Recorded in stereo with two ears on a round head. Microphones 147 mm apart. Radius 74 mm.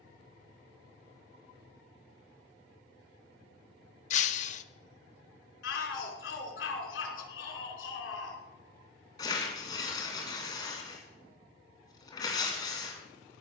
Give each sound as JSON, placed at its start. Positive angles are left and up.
{"t": 4.1, "sound": "breaking glass", "side_deg": 40, "distance_m": 0.6}
{"t": 5.6, "sound": "a shout", "side_deg": 80, "distance_m": 4.0}
{"t": 9.2, "sound": "tearing paper", "side_deg": 20, "distance_m": 3.0}